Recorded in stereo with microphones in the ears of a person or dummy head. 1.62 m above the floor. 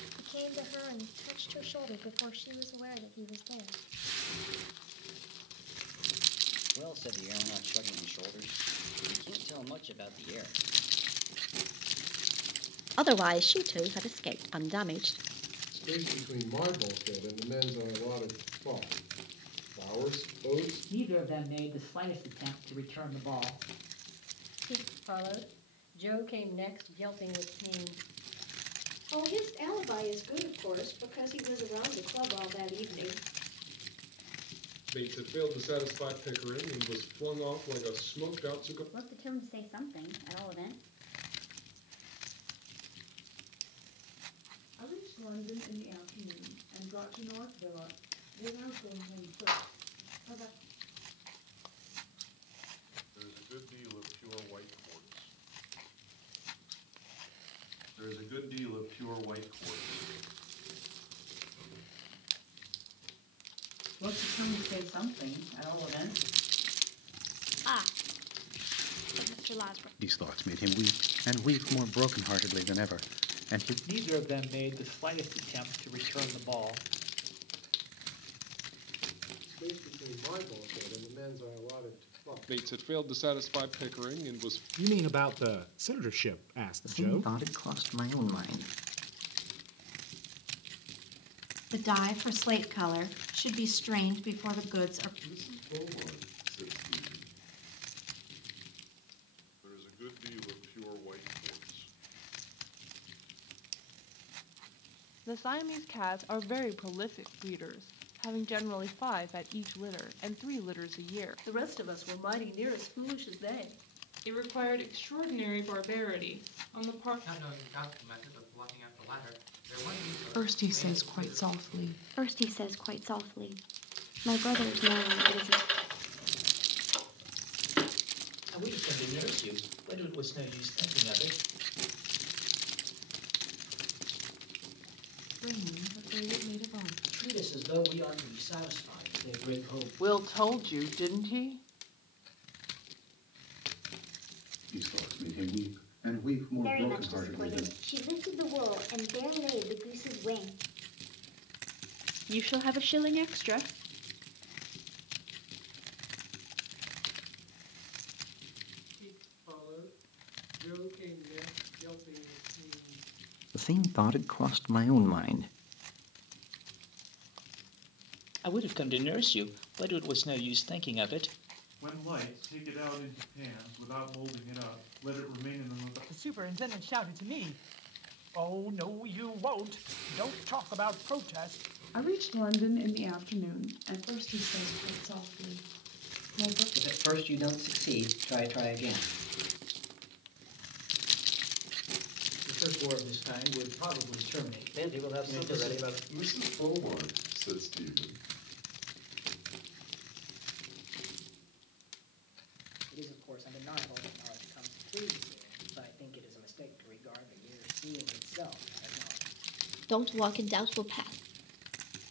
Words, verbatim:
He came to her and touched her shoulder before she was aware that he was there. Well, said the aeronaut, shrugging his shoulders, you can't tell much about the air. Otherwise, she too had escaped undamaged. Space between my bulkhead and the men's are allotted far. Flowers, oats. Neither of them made the slightest attempt to return the ball. Pete followed. Joe came next, yelping with pain. Oh, his alibi is good, of course, because he was around the club all that evening. Bates had failed to satisfy Pickering and was flung off like a smoked-out cigar. Looked the tune to say something, at all events. I reached London in the afternoon and got to North Villa without going home first. So that there is a good deal of pure white quartz. There is a good deal of pure white quartz. Looked the tune to say something, at all events. Ah, said Mister Lasbrook. These thoughts made him weep, and weep more broken-heartedly than ever. And he... Neither of them made the slightest attempt to return the ball. Space between my bulkhead and the men's are allotted to club. Bates had failed to satisfy Pickering and was... You mean about the senatorship? Asked the Joe. The thought had crossed my own mind. The dye for slate color should be strained before the goods are... Missus Beaumont, said Stephen. There is a good deal of pure white quartz. The Siamese cats are very prolific breeders, having generally five at each litter and three litters a year. The rest of us were mighty near as foolish as they. It required extraordinary barbarity on the part... Not knowing the gospel method of blotting out the latter, there one be... First he says quite softly. First he says quite softly. My brothers know it isn't... I would have come to nurse you, but it was no use thinking of it. Bring me the favorite native art. Treat us as though we ought to be satisfied if they bring home... Will told you, didn't he? These thoughts made him weep, and weep more very much disappointed. She lifted the wool, and there lay the goose's wing. You shall have a shilling extra. Keith followed. Joe came next, yelping with pain. The same thought had crossed my own mind. I would have come to nurse you, but it was no use thinking of it. When light, take it out into pans without molding it up. Let it remain in them about... The superintendent shouted to me. Oh, no, you won't. Don't talk about protest. I reached London in the afternoon, and first he says quite softly, My bro- If at first you don't succeed, try, try again. The first war of this kind would probably terminate. Bandy will have something ready about it. Missus Beaumont, said Stephen. It is, of course, undeniable that knowledge comes through seeing, but I think it is a mistake to regard the mere seeing itself as knowledge. Don't walk a doubtful path.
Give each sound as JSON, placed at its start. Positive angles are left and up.
{"t": 0.2, "sound": "a woman speaking", "side_deg": 75, "distance_m": 1.4}
{"t": 6.8, "sound": "a man speaking", "side_deg": 35, "distance_m": 1.9}
{"t": 13.0, "sound": "a woman speaking", "side_deg": -5, "distance_m": 0.5}
{"t": 15.7, "sound": "a man speaking", "side_deg": 55, "distance_m": 3.0}
{"t": 20.9, "sound": "a man speaking", "side_deg": 85, "distance_m": 3.0}
{"t": 24.7, "sound": "a woman speaking", "side_deg": 60, "distance_m": 1.9}
{"t": 29.1, "sound": "a woman speaking", "side_deg": 55, "distance_m": 6.5}
{"t": 34.9, "sound": "a man speaking", "side_deg": 25, "distance_m": 5.0}
{"t": 38.9, "sound": "a woman speaking", "side_deg": 50, "distance_m": 1.5}
{"t": 44.8, "sound": "a woman speaking", "side_deg": 85, "distance_m": 4.0}
{"t": 49.5, "sound": "a clap", "side_deg": 50, "distance_m": 2.0}
{"t": 53.1, "sound": "a man speaking", "side_deg": 35, "distance_m": 3.0}
{"t": 58.0, "sound": "a man speaking", "side_deg": 80, "distance_m": 8.5}
{"t": 64.0, "sound": "a woman speaking", "side_deg": 70, "distance_m": 9.0}
{"t": 67.7, "sound": "a woman speaking", "side_deg": 55, "distance_m": 1.1}
{"t": 70.0, "sound": "a man speaking", "side_deg": 60, "distance_m": 0.6}
{"t": 73.9, "sound": "a man speaking", "side_deg": 45, "distance_m": 1.8}
{"t": 79.5, "sound": "a man speaking", "side_deg": 70, "distance_m": 5.5}
{"t": 82.5, "sound": "a man speaking", "side_deg": -25, "distance_m": 0.6}
{"t": 84.8, "sound": "a man speaking", "side_deg": -75, "distance_m": 0.6}
{"t": 86.8, "sound": "a man speaking", "side_deg": 75, "distance_m": 1.4}
{"t": 91.7, "sound": "a woman speaking", "side_deg": 85, "distance_m": 2.0}
{"t": 95.2, "sound": "a man speaking", "side_deg": 75, "distance_m": 8.0}
{"t": 99.6, "sound": "a man speaking", "side_deg": 50, "distance_m": 2.5}
{"t": 105.3, "sound": "a woman speaking", "side_deg": 15, "distance_m": 0.6}
{"t": 111.5, "sound": "a woman speaking", "side_deg": 50, "distance_m": 2.0}
{"t": 114.2, "sound": "a woman speaking", "side_deg": 60, "distance_m": 3.5}
{"t": 117.2, "sound": "a man speaking", "side_deg": 60, "distance_m": 9.5}
{"t": 120.3, "sound": "a woman speaking", "side_deg": 75, "distance_m": 1.0}
{"t": 122.2, "sound": "a woman speaking", "side_deg": 10, "distance_m": 0.8}
{"t": 124.5, "sound": "cutlery clinking", "side_deg": 5, "distance_m": 1.9}
{"t": 128.5, "sound": "a man speaking", "side_deg": 75, "distance_m": 6.0}
{"t": 135.4, "sound": "a woman speaking", "side_deg": 85, "distance_m": 1.3}
{"t": 137.0, "sound": "a man speaking", "side_deg": 85, "distance_m": 8.0}
{"t": 140.0, "sound": "a woman speaking", "side_deg": 20, "distance_m": 0.8}
{"t": 144.7, "sound": "a man speaking", "side_deg": 85, "distance_m": 10.0}
{"t": 146.6, "sound": "a woman speaking", "side_deg": 40, "distance_m": 3.0}
{"t": 152.3, "sound": "a woman speaking", "side_deg": -30, "distance_m": 0.5}
{"t": 158.9, "sound": "a woman speaking", "side_deg": 75, "distance_m": 7.5}
{"t": 163.5, "sound": "a man speaking", "side_deg": 45, "distance_m": 0.5}
{"t": 168.4, "sound": "a man speaking", "side_deg": 25, "distance_m": 1.1}
{"t": 171.8, "sound": "a man speaking", "side_deg": 75, "distance_m": 3.0}
{"t": 176.1, "sound": "a woman speaking", "side_deg": -25, "distance_m": 0.8}
{"t": 181.9, "sound": "a woman speaking", "side_deg": 70, "distance_m": 1.9}
{"t": 184.1, "sound": "a woman speaking", "side_deg": 55, "distance_m": 7.5}
{"t": 186.8, "sound": "a man speaking", "side_deg": 50, "distance_m": 3.5}
{"t": 192.5, "sound": "a man speaking", "side_deg": 85, "distance_m": 4.0}
{"t": 194.7, "sound": "a man speaking", "side_deg": 40, "distance_m": 3.0}
{"t": 196.1, "sound": "a man speaking", "side_deg": 75, "distance_m": 6.5}
{"t": 202.9, "sound": "a man speaking", "side_deg": 50, "distance_m": 3.0}
{"t": 209.9, "sound": "a woman speaking", "side_deg": 35, "distance_m": 1.0}